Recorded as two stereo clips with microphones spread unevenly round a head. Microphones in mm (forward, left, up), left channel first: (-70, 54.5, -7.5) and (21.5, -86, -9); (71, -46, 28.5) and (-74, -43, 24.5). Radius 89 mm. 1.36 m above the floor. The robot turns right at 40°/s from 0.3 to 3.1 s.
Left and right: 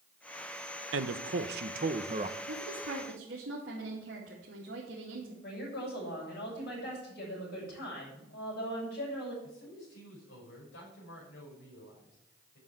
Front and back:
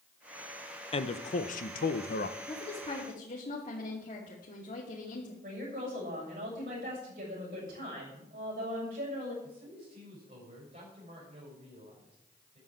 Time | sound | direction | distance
0.9 | a man speaking | 50° right | 0.8 m
2.4 | a woman speaking | 60° right | 2.5 m
5.4 | a woman speaking | 140° left | 7.5 m
9.4 | a man speaking | 130° left | 6 m